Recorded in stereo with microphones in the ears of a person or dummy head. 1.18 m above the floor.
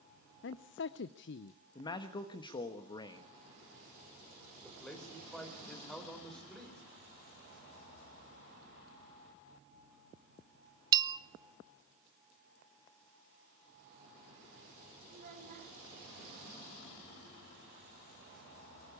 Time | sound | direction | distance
0.4 | a man speaking | 60° left (ahead or behind) | 0.6 m
1.8 | a man speaking | 25° left (ahead or behind) | 1.3 m
4.6 | a man speaking | 5° left (ahead or behind) | 4 m
10.9 | a bell | 20° right (ahead or behind) | 0.6 m
15.1 | a child speaking | 50° right (ahead or behind) | 6.5 m